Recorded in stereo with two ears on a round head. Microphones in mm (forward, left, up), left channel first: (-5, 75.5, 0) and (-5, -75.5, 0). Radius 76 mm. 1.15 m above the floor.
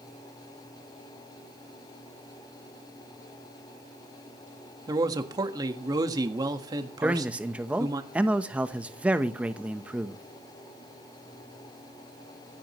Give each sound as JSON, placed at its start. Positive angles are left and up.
{"t": 4.9, "sound": "a man speaking", "side_deg": -25, "distance_m": 1.4}
{"t": 7.0, "sound": "a man speaking", "side_deg": -10, "distance_m": 0.9}